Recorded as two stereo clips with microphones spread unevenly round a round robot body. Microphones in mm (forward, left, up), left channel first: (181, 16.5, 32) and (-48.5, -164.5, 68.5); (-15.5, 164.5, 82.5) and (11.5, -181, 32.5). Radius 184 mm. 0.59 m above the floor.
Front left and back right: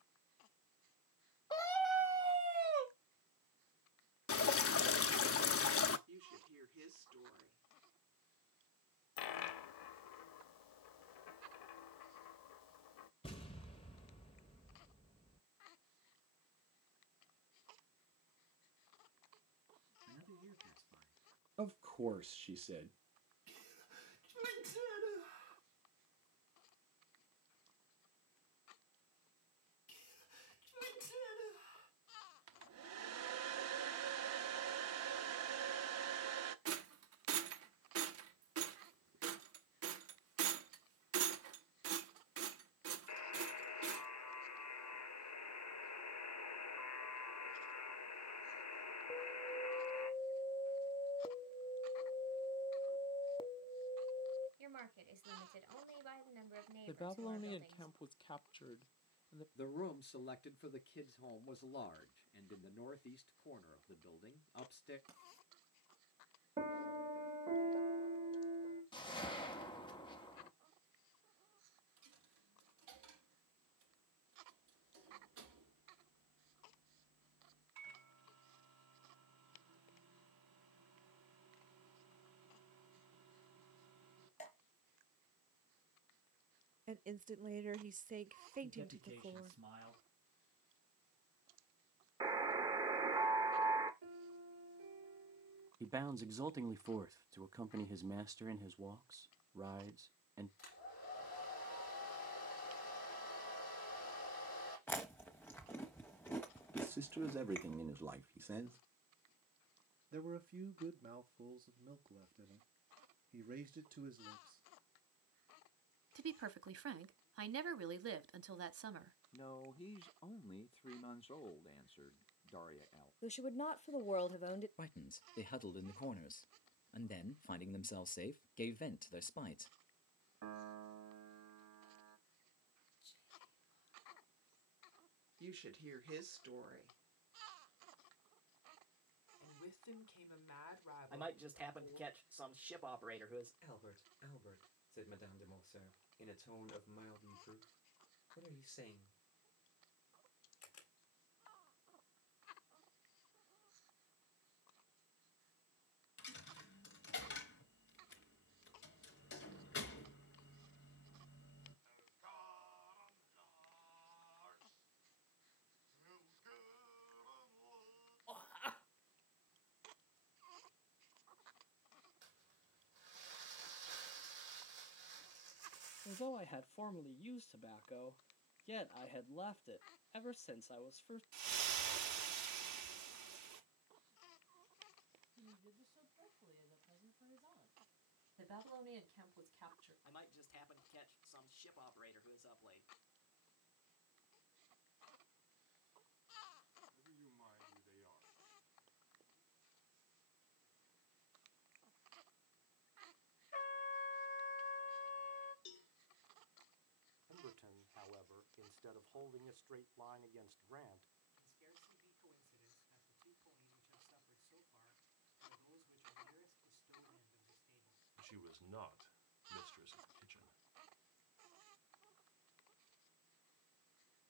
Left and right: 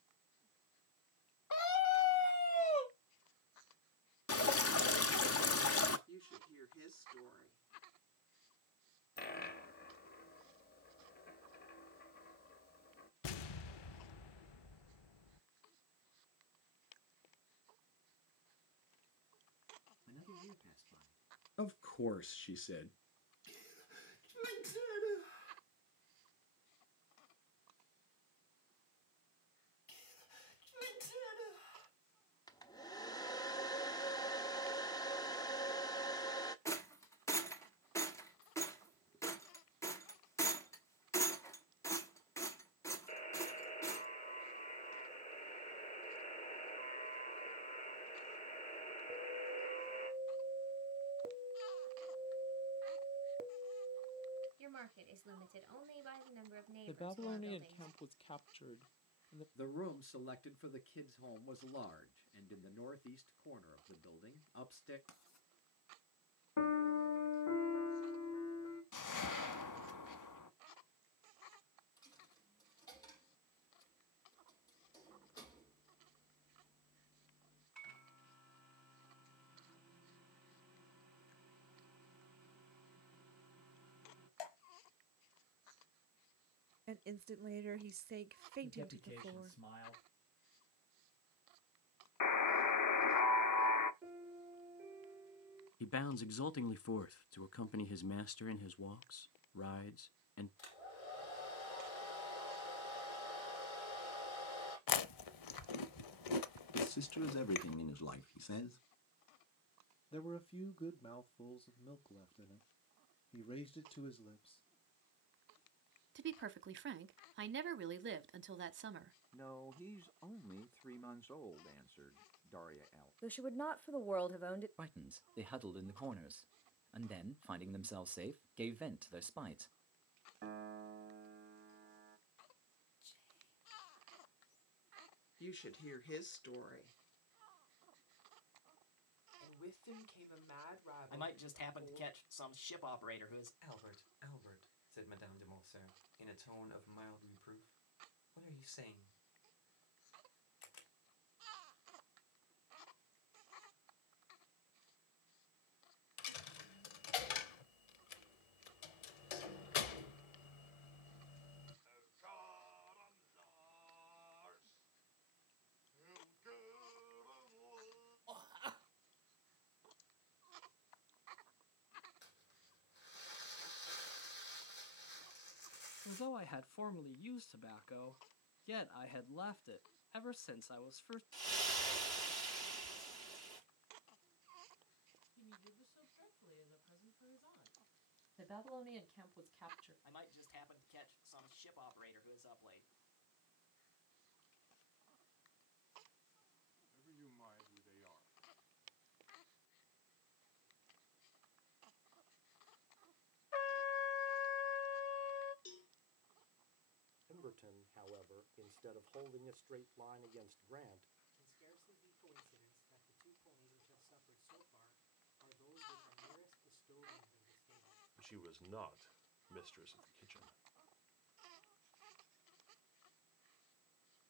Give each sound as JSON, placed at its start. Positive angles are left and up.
{"t": 1.5, "sound": "a scream", "azimuth_deg": 95, "distance_m": 1.4}
{"t": 4.3, "sound": "dripping", "azimuth_deg": 45, "distance_m": 1.0}
{"t": 6.1, "sound": "a woman speaking", "azimuth_deg": 175, "distance_m": 6.5}
{"t": 9.2, "sound": "a dropped coin", "azimuth_deg": 35, "distance_m": 0.6}
{"t": 13.2, "sound": "an explosion", "azimuth_deg": 115, "distance_m": 0.6}
{"t": 20.1, "sound": "a man speaking", "azimuth_deg": 170, "distance_m": 6.5}
{"t": 21.6, "sound": "a man speaking", "azimuth_deg": 145, "distance_m": 0.7}
{"t": 23.5, "sound": "a sneeze", "azimuth_deg": 160, "distance_m": 5.0}
{"t": 29.9, "sound": "a sneeze", "azimuth_deg": 90, "distance_m": 6.0}
{"t": 32.5, "sound": "a hair dryer", "azimuth_deg": 180, "distance_m": 1.1}
{"t": 36.6, "sound": "a rattle", "azimuth_deg": 180, "distance_m": 1.4}
{"t": 43.1, "sound": "a buzzer", "azimuth_deg": 20, "distance_m": 2.5}
{"t": 49.1, "sound": "an alarm", "azimuth_deg": -30, "distance_m": 0.9}
{"t": 54.6, "sound": "a woman speaking", "azimuth_deg": -135, "distance_m": 4.0}
{"t": 56.9, "sound": "a woman speaking", "azimuth_deg": 20, "distance_m": 0.6}
{"t": 59.5, "sound": "a man speaking", "azimuth_deg": 50, "distance_m": 1.3}
{"t": 65.1, "sound": "writing", "azimuth_deg": 140, "distance_m": 3.0}
{"t": 66.6, "sound": "a piano", "azimuth_deg": 140, "distance_m": 1.3}
{"t": 68.9, "sound": "a whoosh", "azimuth_deg": 95, "distance_m": 1.3}
{"t": 72.0, "sound": "a dropped coin", "azimuth_deg": 175, "distance_m": 6.0}
{"t": 77.8, "sound": "a microwave", "azimuth_deg": -175, "distance_m": 6.0}
{"t": 84.4, "sound": "dripping", "azimuth_deg": 110, "distance_m": 1.5}
{"t": 86.9, "sound": "a woman speaking", "azimuth_deg": -85, "distance_m": 0.9}
{"t": 88.6, "sound": "a man speaking", "azimuth_deg": 160, "distance_m": 4.5}
{"t": 92.2, "sound": "a buzzer", "azimuth_deg": 140, "distance_m": 0.9}
{"t": 94.0, "sound": "a piano", "azimuth_deg": -170, "distance_m": 5.5}
{"t": 95.8, "sound": "a man speaking", "azimuth_deg": 135, "distance_m": 0.7}
{"t": 100.6, "sound": "a hair dryer", "azimuth_deg": 90, "distance_m": 5.5}
{"t": 104.9, "sound": "chewing", "azimuth_deg": 125, "distance_m": 0.7}
{"t": 106.8, "sound": "a man speaking", "azimuth_deg": 130, "distance_m": 1.6}
{"t": 110.1, "sound": "a man speaking", "azimuth_deg": 170, "distance_m": 1.2}
{"t": 116.2, "sound": "a woman speaking", "azimuth_deg": -115, "distance_m": 1.6}
{"t": 119.3, "sound": "a man speaking", "azimuth_deg": 0, "distance_m": 0.7}
{"t": 123.2, "sound": "a woman speaking", "azimuth_deg": 0, "distance_m": 0.9}
{"t": 124.8, "sound": "a man speaking", "azimuth_deg": -10, "distance_m": 0.9}
{"t": 130.4, "sound": "a piano", "azimuth_deg": -130, "distance_m": 1.6}
{"t": 133.0, "sound": "whispering", "azimuth_deg": 95, "distance_m": 2.5}
{"t": 135.4, "sound": "a woman speaking", "azimuth_deg": 155, "distance_m": 1.8}
{"t": 139.4, "sound": "a woman speaking", "azimuth_deg": 50, "distance_m": 2.5}
{"t": 141.1, "sound": "a man speaking", "azimuth_deg": 130, "distance_m": 1.8}
{"t": 143.6, "sound": "a man speaking", "azimuth_deg": 100, "distance_m": 3.0}
{"t": 150.6, "sound": "a camera shutter", "azimuth_deg": 70, "distance_m": 2.0}
{"t": 156.2, "sound": "a dropped coin", "azimuth_deg": 100, "distance_m": 0.9}
{"t": 161.8, "sound": "singing", "azimuth_deg": -170, "distance_m": 5.5}
{"t": 168.3, "sound": "a man speaking", "azimuth_deg": -30, "distance_m": 0.8}
{"t": 172.2, "sound": "crumpling", "azimuth_deg": 160, "distance_m": 3.5}
{"t": 176.1, "sound": "a man speaking", "azimuth_deg": 75, "distance_m": 0.8}
{"t": 181.3, "sound": "a splash", "azimuth_deg": 175, "distance_m": 6.5}
{"t": 185.4, "sound": "a woman speaking", "azimuth_deg": 145, "distance_m": 3.5}
{"t": 188.4, "sound": "a woman speaking", "azimuth_deg": -175, "distance_m": 4.0}
{"t": 190.0, "sound": "a man speaking", "azimuth_deg": 60, "distance_m": 1.8}
{"t": 196.9, "sound": "a man speaking", "azimuth_deg": 180, "distance_m": 5.5}
{"t": 203.5, "sound": "a trumpet", "azimuth_deg": 100, "distance_m": 0.9}
{"t": 205.7, "sound": "a cowbell", "azimuth_deg": 45, "distance_m": 2.5}
{"t": 207.3, "sound": "a man speaking", "azimuth_deg": -150, "distance_m": 1.5}
{"t": 211.3, "sound": "a man speaking", "azimuth_deg": 175, "distance_m": 6.5}
{"t": 218.2, "sound": "a man speaking", "azimuth_deg": -175, "distance_m": 2.5}